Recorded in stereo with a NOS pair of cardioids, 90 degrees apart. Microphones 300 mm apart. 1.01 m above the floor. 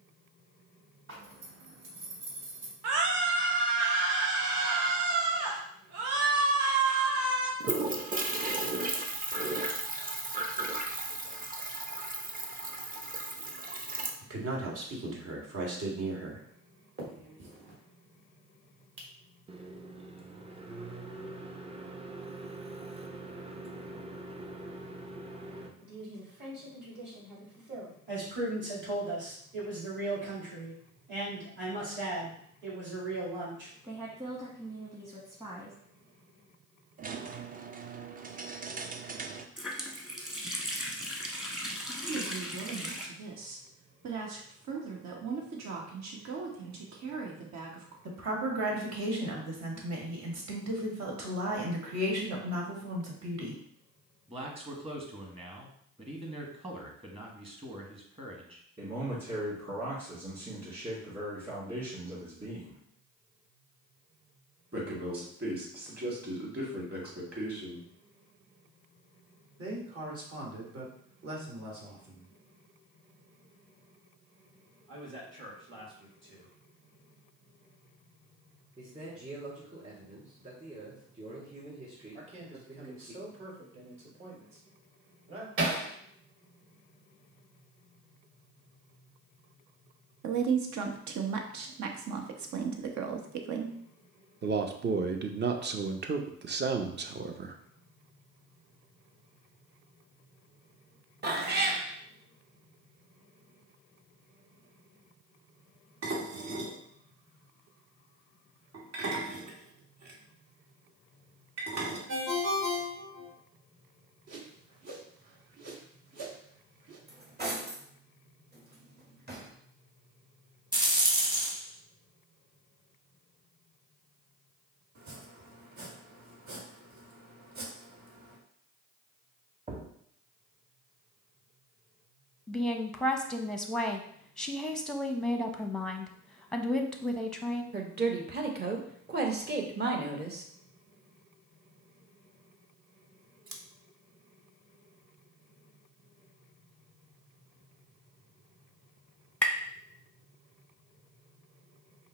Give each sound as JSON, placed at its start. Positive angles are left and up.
{"t": 1.1, "sound": "a zipper", "azimuth_deg": -45, "distance_m": 1.4}
{"t": 2.8, "sound": "a scream", "azimuth_deg": -60, "distance_m": 0.8}
{"t": 7.6, "sound": "a toilet flushing", "azimuth_deg": -30, "distance_m": 0.8}
{"t": 14.2, "sound": "a man speaking", "azimuth_deg": -55, "distance_m": 1.7}
{"t": 17.0, "sound": "a finger snap", "azimuth_deg": -45, "distance_m": 1.4}
{"t": 19.5, "sound": "a microwave", "azimuth_deg": -20, "distance_m": 0.6}
{"t": 25.8, "sound": "a woman speaking", "azimuth_deg": -35, "distance_m": 2.5}
{"t": 28.1, "sound": "a man speaking", "azimuth_deg": -40, "distance_m": 2.0}
{"t": 33.8, "sound": "a woman speaking", "azimuth_deg": -10, "distance_m": 1.1}
{"t": 37.0, "sound": "a squeak", "azimuth_deg": -30, "distance_m": 0.5}
{"t": 39.6, "sound": "a running tap", "azimuth_deg": 0, "distance_m": 1.0}
{"t": 42.1, "sound": "a woman speaking", "azimuth_deg": -65, "distance_m": 1.1}
{"t": 48.0, "sound": "a woman speaking", "azimuth_deg": -65, "distance_m": 1.8}
{"t": 54.3, "sound": "a man speaking", "azimuth_deg": -20, "distance_m": 1.6}
{"t": 58.8, "sound": "a man speaking", "azimuth_deg": -25, "distance_m": 2.5}
{"t": 64.7, "sound": "a man speaking", "azimuth_deg": -30, "distance_m": 2.5}
{"t": 69.6, "sound": "a man speaking", "azimuth_deg": -50, "distance_m": 1.9}
{"t": 74.9, "sound": "a man speaking", "azimuth_deg": -40, "distance_m": 1.4}
{"t": 78.8, "sound": "a man speaking", "azimuth_deg": -25, "distance_m": 2.5}
{"t": 82.1, "sound": "a man speaking", "azimuth_deg": -50, "distance_m": 2.5}
{"t": 85.6, "sound": "hammering", "azimuth_deg": -45, "distance_m": 2.5}
{"t": 90.2, "sound": "a woman speaking", "azimuth_deg": -70, "distance_m": 0.9}
{"t": 94.4, "sound": "a man speaking", "azimuth_deg": -35, "distance_m": 0.7}
{"t": 101.2, "sound": "a cat meowing", "azimuth_deg": -35, "distance_m": 1.0}
{"t": 106.0, "sound": "dishes clattering", "azimuth_deg": -60, "distance_m": 1.4}
{"t": 112.1, "sound": "a ringtone", "azimuth_deg": -60, "distance_m": 1.6}
{"t": 114.3, "sound": "a whoosh", "azimuth_deg": -60, "distance_m": 1.2}
{"t": 117.1, "sound": "cutlery clinking", "azimuth_deg": -35, "distance_m": 1.4}
{"t": 120.7, "sound": "a rattle", "azimuth_deg": -15, "distance_m": 1.2}
{"t": 125.0, "sound": "chopping", "azimuth_deg": -65, "distance_m": 1.4}
{"t": 129.7, "sound": "a thud", "azimuth_deg": -20, "distance_m": 0.9}
{"t": 132.5, "sound": "a woman speaking", "azimuth_deg": 0, "distance_m": 0.8}
{"t": 137.7, "sound": "a woman speaking", "azimuth_deg": -35, "distance_m": 1.1}
{"t": 143.5, "sound": "scissors", "azimuth_deg": -50, "distance_m": 1.0}
{"t": 149.4, "sound": "tapping", "azimuth_deg": 5, "distance_m": 0.8}